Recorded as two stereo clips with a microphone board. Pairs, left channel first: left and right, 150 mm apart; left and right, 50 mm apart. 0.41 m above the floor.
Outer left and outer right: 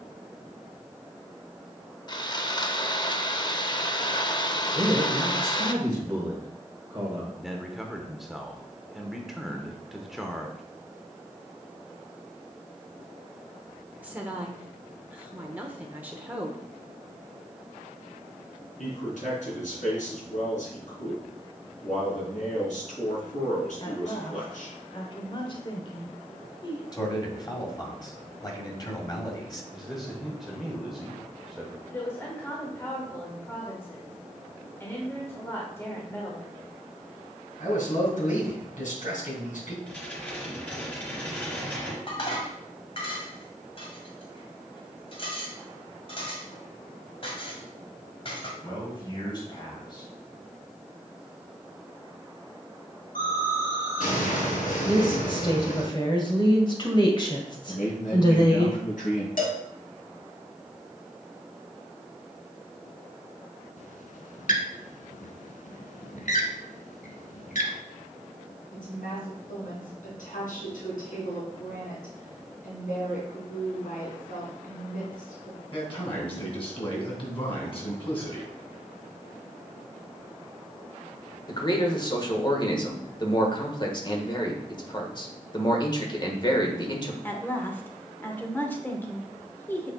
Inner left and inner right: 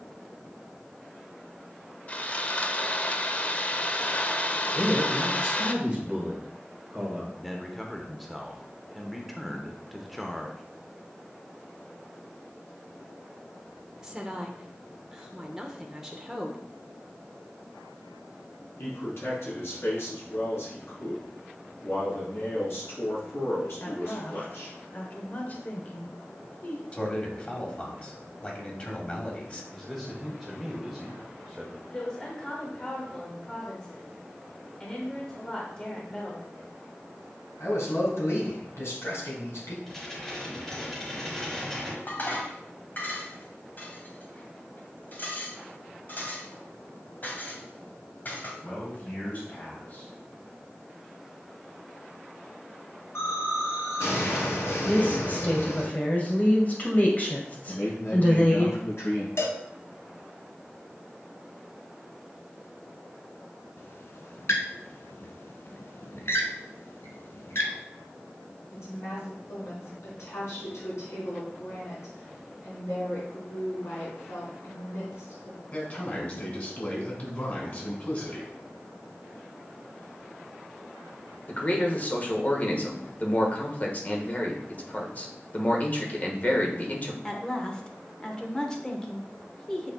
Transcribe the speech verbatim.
Ed knocked Spidey's bullet, called out. Ned recovered himself and returned to the charge. Said I, why nothing, I should hope. He protected his face as well as he could, while the nails tore furrows through his flesh. After much thinking, he sorted in foul thoughts, like in internal maladies. Is this a hint to me, Lizzie? Said it. It was uncommon powerful in the provinces. An ignorant a lot daren't meddle with it. I was slow to lead, distrusting these people. Twelve years pass. This state of affairs leads to makeshifts, and they down from the tree and attached it to a table of granite, and there it grew by itself in the midst of... At times they display a divine simplicity. The greater the social organism, the more complex and varied its parts, the more intricate and varied the inter... At last, after much thinking, he...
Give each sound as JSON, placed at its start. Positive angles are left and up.
{"t": 2.1, "sound": "sawing", "side_deg": 30, "distance_m": 0.5}
{"t": 4.7, "sound": "a man speaking", "side_deg": -20, "distance_m": 1.6}
{"t": 7.4, "sound": "a man speaking", "side_deg": 0, "distance_m": 0.7}
{"t": 14.0, "sound": "a woman speaking", "side_deg": -10, "distance_m": 0.8}
{"t": 18.8, "sound": "a man speaking", "side_deg": 60, "distance_m": 4.0}
{"t": 23.8, "sound": "a woman speaking", "side_deg": 35, "distance_m": 1.1}
{"t": 26.9, "sound": "a man speaking", "side_deg": 30, "distance_m": 1.8}
{"t": 29.7, "sound": "a man speaking", "side_deg": 0, "distance_m": 1.2}
{"t": 31.9, "sound": "a woman speaking", "side_deg": 15, "distance_m": 1.6}
{"t": 37.6, "sound": "a man speaking", "side_deg": 70, "distance_m": 3.5}
{"t": 39.9, "sound": "dishes clattering", "side_deg": 10, "distance_m": 3.0}
{"t": 42.1, "sound": "dishes clattering", "side_deg": 40, "distance_m": 1.7}
{"t": 48.6, "sound": "a man speaking", "side_deg": 35, "distance_m": 3.0}
{"t": 53.1, "sound": "an explosion", "side_deg": 80, "distance_m": 3.0}
{"t": 54.9, "sound": "a woman speaking", "side_deg": 35, "distance_m": 2.0}
{"t": 57.7, "sound": "a man speaking", "side_deg": 75, "distance_m": 3.5}
{"t": 59.4, "sound": "a cowbell", "side_deg": 70, "distance_m": 1.1}
{"t": 63.8, "sound": "a squeak", "side_deg": 65, "distance_m": 1.0}
{"t": 68.7, "sound": "a woman speaking", "side_deg": 75, "distance_m": 3.5}
{"t": 75.7, "sound": "a man speaking", "side_deg": 40, "distance_m": 3.0}
{"t": 81.5, "sound": "a man speaking", "side_deg": 35, "distance_m": 1.3}
{"t": 87.2, "sound": "a woman speaking", "side_deg": 15, "distance_m": 1.0}